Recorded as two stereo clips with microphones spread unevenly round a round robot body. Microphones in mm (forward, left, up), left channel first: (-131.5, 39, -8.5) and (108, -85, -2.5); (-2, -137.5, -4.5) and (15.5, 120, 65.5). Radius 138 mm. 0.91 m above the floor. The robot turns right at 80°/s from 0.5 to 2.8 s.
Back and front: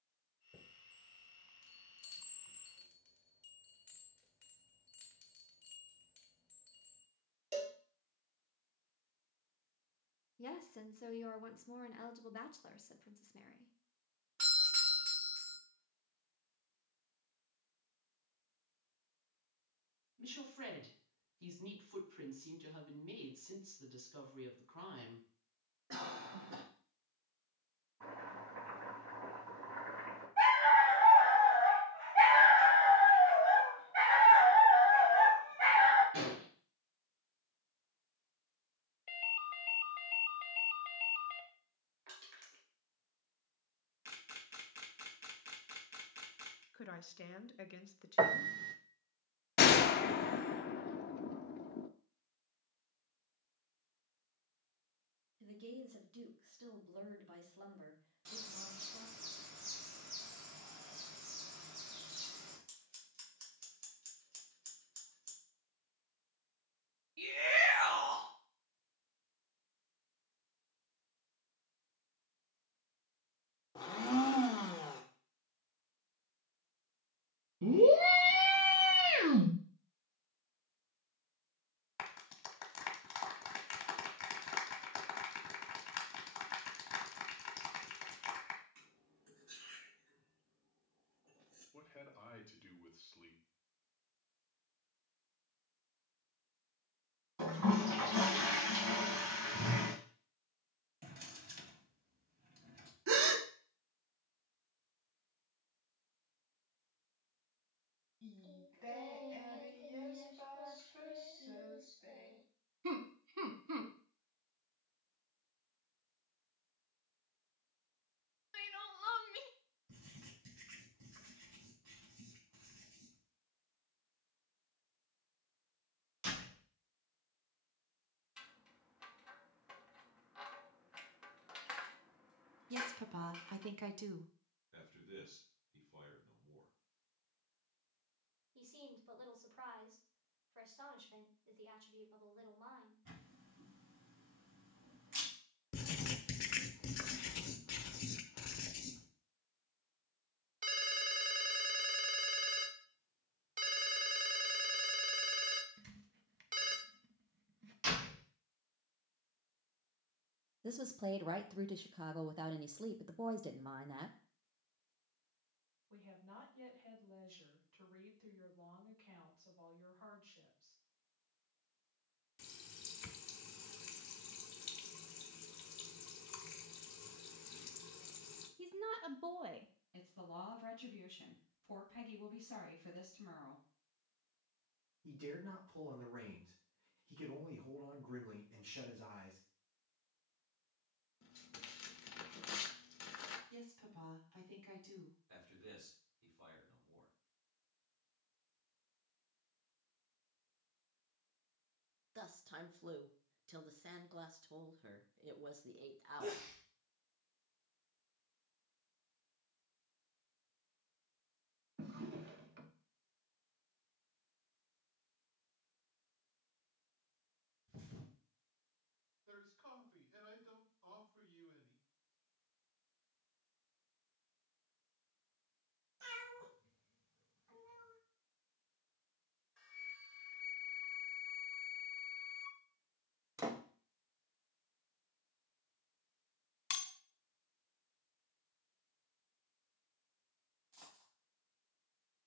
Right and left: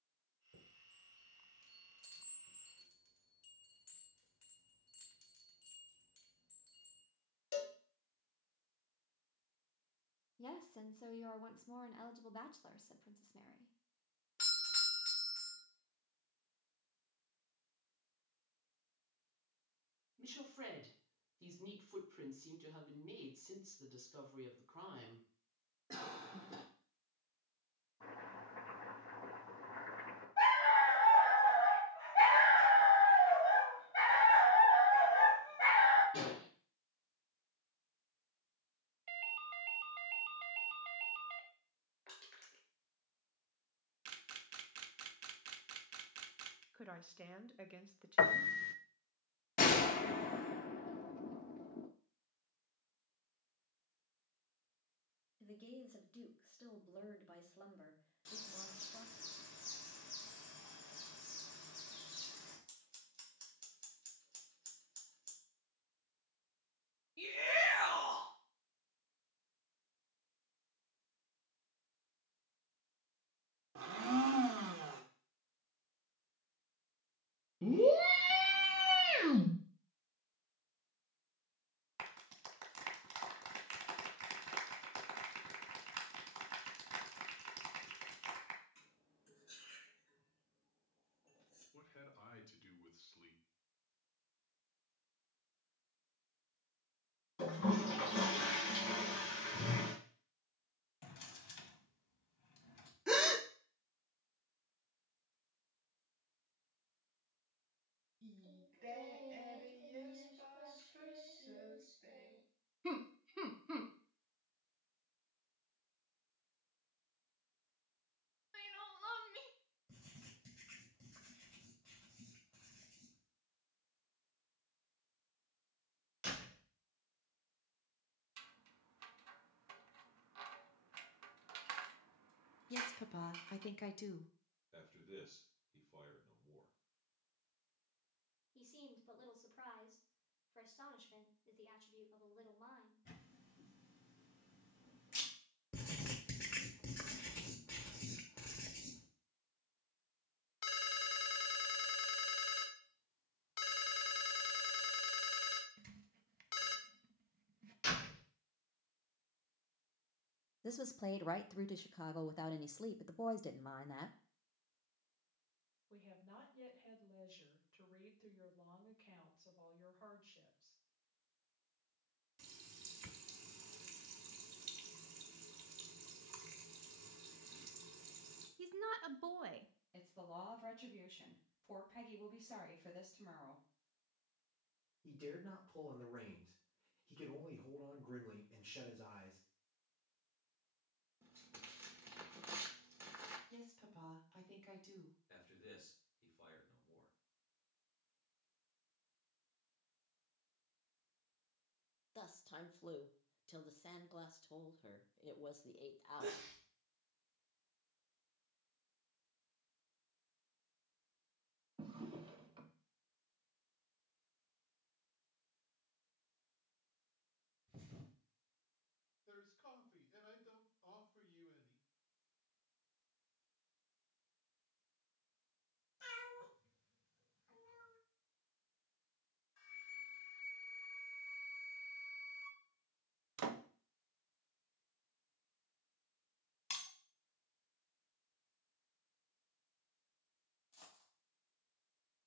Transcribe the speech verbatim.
Yes, and so you are once more an eligible bachelor, said Princess Mary. Monsieur Fred, these neat footprints seem to have been made since the discovery of the crime. Could I stand against the tomb? The gaze of Duke, still blurred by slumber, did not trust. Yeah! What had I to do with sleep? Ideias para as Christmas Day. Hmm, hmm, hmm. They don't love me. Yes, Papa, I think I do. After this, he fired no more. He seemed but little surprised, for astonishment is the attribute of a little mind. This was played right through to Chicago without any sleep, but the boys didn't mind that. We have not yet had leisure to read through your long accounts of all your hardships. He's not a boy. It's the law of retribution. Poor Peggy will be sorry for this tomorrow. He dared not pull on the reins. He could only hold on grimly and shut his eyes. Yes, Papa, I think I do. After this, he fired no more. Thus time flew, till the sand glass told her it was the eighth hour. There's coffee, and I don't offer you any.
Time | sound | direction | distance
0.5 | a chime | 55° left | 1.9 m
7.5 | a cowbell | 95° right | 1.2 m
10.4 | a woman speaking | 155° right | 0.9 m
14.4 | a doorbell | 50° right | 3 m
20.2 | a woman speaking | 5° left | 3 m
25.9 | a cough | 5° left | 3 m
28.0 | chopping | 20° right | 4 m
30.4 | a dog barking | 15° right | 2.5 m
36.1 | an explosion | 20° right | 4.5 m
39.1 | a ringtone | 95° left | 1.0 m
42.1 | crushing | straight ahead | 3 m
44.0 | a camera shutter | 50° left | 0.7 m
46.7 | a woman speaking | 175° right | 0.7 m
48.2 | a piano | 100° right | 0.6 m
49.6 | a gunshot | 160° right | 0.6 m
55.4 | a woman speaking | 15° right | 1.8 m
58.2 | a bird | 55° right | 1.7 m
62.7 | scissors | 10° left | 2 m
67.2 | a shout | 20° right | 1.6 m
73.8 | a blender | 75° left | 0.8 m
77.6 | a scream | 10° right | 1.8 m
82.0 | a clap | 120° left | 1.4 m
88.8 | cutlery clinking | 25° right | 3.5 m
91.7 | a man speaking | 125° right | 1.8 m
97.4 | a toilet flushing | 50° right | 3 m
101.0 | a drawer | 80° right | 1.6 m
103.1 | a gasp | 15° right | 0.6 m
108.2 | singing | 45° left | 1.3 m
112.8 | laughter | 5° right | 1.5 m
118.5 | crying | 170° left | 0.9 m
119.9 | writing | 10° right | 4 m
126.2 | a door slam | straight ahead | 3 m
128.4 | scissors | 60° left | 0.5 m
132.7 | a woman speaking | 60° right | 0.7 m
134.7 | a man speaking | 5° left | 3 m
138.6 | a woman speaking | 35° right | 2.5 m
143.1 | a camera shutter | 35° right | 5 m
145.7 | writing | 175° left | 1.0 m
150.6 | a ringtone | 85° right | 0.8 m
155.8 | a squeak | 25° left | 0.6 m
157.8 | a door slam | 45° right | 2.5 m
160.6 | a woman speaking | 85° right | 0.6 m
165.9 | a woman speaking | 20° right | 3.5 m
172.4 | a running tap | 115° left | 1.1 m
178.6 | a woman speaking | 40° left | 0.6 m
179.9 | a woman speaking | 5° right | 5 m
185.0 | a man speaking | 10° right | 4 m
191.2 | tearing paper | 175° left | 1.0 m
193.5 | a woman speaking | 5° right | 3.5 m
195.3 | a man speaking | 40° right | 3.5 m
202.2 | a woman speaking | 55° right | 0.9 m
206.2 | a sneeze | 35° left | 1.0 m
211.8 | a drawer | 25° left | 0.6 m
217.7 | a thud | 20° left | 1.8 m
219.3 | a man speaking | 40° right | 3.5 m
226.0 | a cat meowing | 45° right | 3 m
229.6 | a flute | 120° right | 1.4 m
233.4 | a door slam | 50° left | 0.6 m
236.7 | breaking glass | 170° right | 1.1 m
240.7 | a dropped coin | 25° right | 3.5 m